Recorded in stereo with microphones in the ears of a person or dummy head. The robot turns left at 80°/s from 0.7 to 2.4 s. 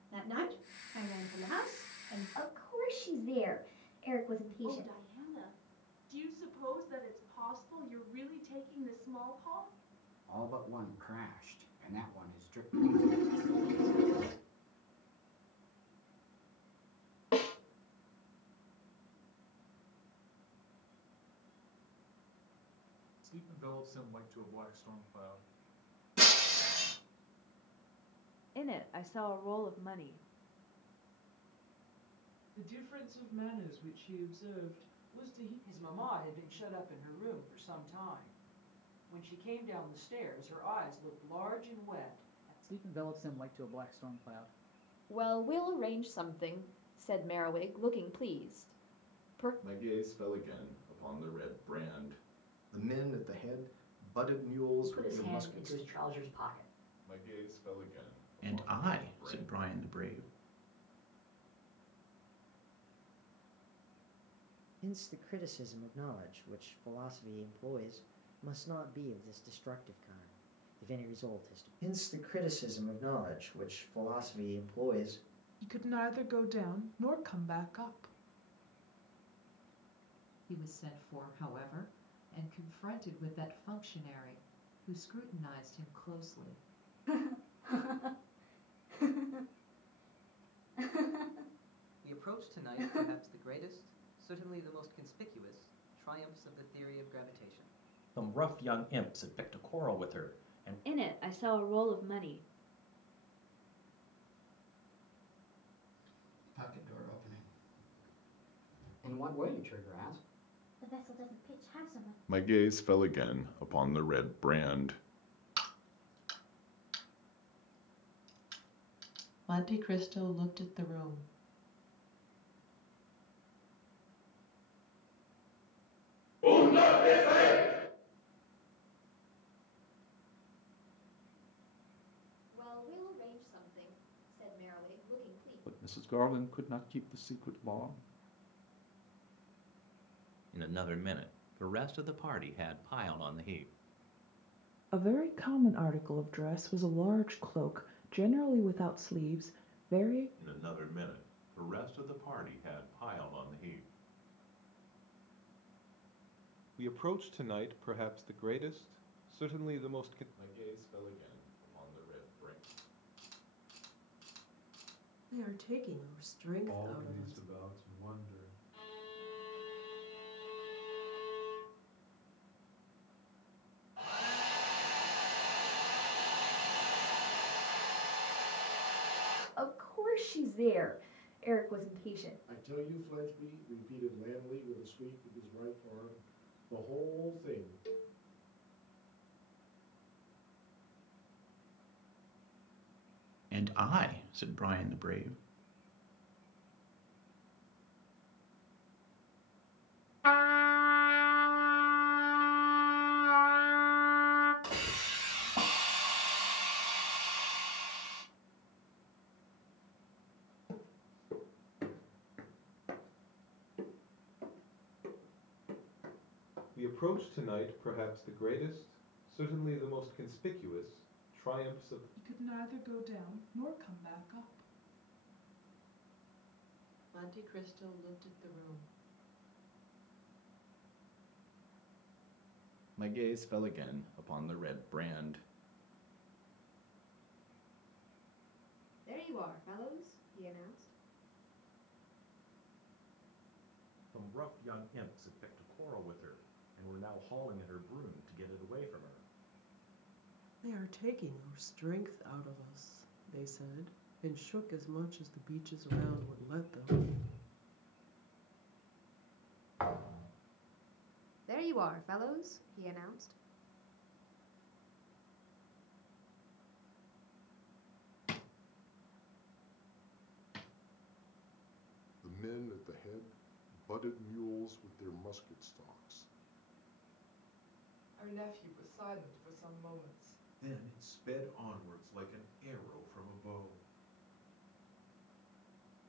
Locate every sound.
0.1 s a woman speaking: 30° right, 2.5 m; by 2.2 s 150° right, 2.5 m
2.4 s a woman speaking: 20° left (ahead or behind), 2.5 m
4.6 s a woman speaking: 70° right (ahead or behind), 3 m
10.3 s a man speaking: 60° right (ahead or behind), 1.4 m
12.7 s a splash: 70° right (ahead or behind), 3 m
17.3 s a snare drum: 30° left (ahead or behind), 1.2 m
23.2 s a man speaking: 65° right (ahead or behind), 1.4 m
26.2 s breaking glass: 35° right (ahead or behind), 3.5 m
28.6 s a woman speaking: 15° left (ahead or behind), 0.6 m
32.5 s a woman speaking: 55° right (ahead or behind), 4 m
35.6 s a woman speaking: 40° right (ahead or behind), 3.5 m
42.6 s a man speaking: 15° right (ahead or behind), 0.5 m
45.1 s a woman speaking: 25° left (ahead or behind), 0.8 m
49.6 s a man speaking: 55° right (ahead or behind), 2 m
52.7 s a man speaking: 80° right, 1.7 m
54.8 s a man speaking: 80° right, 3.5 m
57.0 s a man speaking: 5° left (ahead or behind), 3 m
58.4 s a man speaking: 45° right (ahead or behind), 1.3 m
64.8 s a man speaking: 40° right (ahead or behind), 0.5 m
71.8 s a man speaking: 40° right (ahead or behind), 1.8 m
75.6 s a woman speaking: 75° right (ahead or behind), 1.1 m
80.5 s a woman speaking: 45° left (ahead or behind), 1.5 m
87.1 s laughter: 15° right (ahead or behind), 1.6 m
92.0 s a man speaking: 85° right, 1.2 m
98.2 s a man speaking: 20° left (ahead or behind), 1.2 m
100.8 s a woman speaking: 30° right (ahead or behind), 1.4 m
106.0 s a sliding door: 65° right (ahead or behind), 2.5 m
109.0 s a man speaking: 15° left (ahead or behind), 2 m
110.8 s a woman speaking: 5° right (ahead or behind), 1.5 m
112.3 s a man speaking: 50° left (ahead or behind), 0.5 m
115.6 s a crack: 65° right (ahead or behind), 3.5 m
119.5 s a woman speaking: centre (ahead or behind), 1.9 m
126.4 s a shout: 40° left (ahead or behind), 0.9 m
132.5 s a woman speaking: 35° right (ahead or behind), 4 m
135.7 s a man speaking: 25° left (ahead or behind), 0.7 m
140.5 s a man speaking: 45° right (ahead or behind), 0.6 m
144.9 s a woman speaking: 10° right (ahead or behind), 0.5 m
150.4 s a man speaking: 75° right (ahead or behind), 1.9 m
156.8 s a man speaking: 30° right (ahead or behind), 0.5 m
160.3 s a man speaking: 40° right (ahead or behind), 4.5 m
162.6 s a camera shutter: 70° right (ahead or behind), 3 m
165.3 s a woman speaking: 70° right (ahead or behind), 1.8 m
166.7 s a man speaking: 75° right (ahead or behind), 3 m
168.7 s a violin: 20° left (ahead or behind), 1.1 m
174.0 s a hair dryer: 35° right (ahead or behind), 4.5 m
179.6 s a woman speaking: 10° right (ahead or behind), 1.6 m
182.5 s a man speaking: 50° right (ahead or behind), 3 m
187.8 s a cowbell: 25° left (ahead or behind), 1.2 m
193.5 s a man speaking: 40° right (ahead or behind), 0.8 m
200.2 s a trumpet: 15° left (ahead or behind), 1.6 m
204.6 s a hiss: 30° right (ahead or behind), 4.5 m
210.7 s footsteps: 20° left (ahead or behind), 1.7 m; by 217.8 s 65° right (ahead or behind), 3.5 m
216.8 s a man speaking: 35° left (ahead or behind), 1.1 m
222.2 s a woman speaking: 60° right (ahead or behind), 2.5 m
227.1 s a woman speaking: 75° right (ahead or behind), 3 m
233.0 s a man speaking: 45° right (ahead or behind), 0.7 m
239.1 s a woman speaking: 25° left (ahead or behind), 2.5 m
244.1 s a man speaking: 70° right (ahead or behind), 1.0 m
250.6 s a woman speaking: 60° right (ahead or behind), 1.0 m
255.9 s a thud: 60° right (ahead or behind), 1.7 m
259.8 s a thud: 10° right (ahead or behind), 1.4 m
261.5 s a woman speaking: 75° right (ahead or behind), 0.8 m
268.3 s a drawer: 40° left (ahead or behind), 0.7 m
270.5 s a drawer: centre (ahead or behind), 0.8 m
272.2 s a man speaking: 15° left (ahead or behind), 0.8 m
278.2 s a woman speaking: 35° right (ahead or behind), 4.5 m
280.6 s a man speaking: 85° right, 2.5 m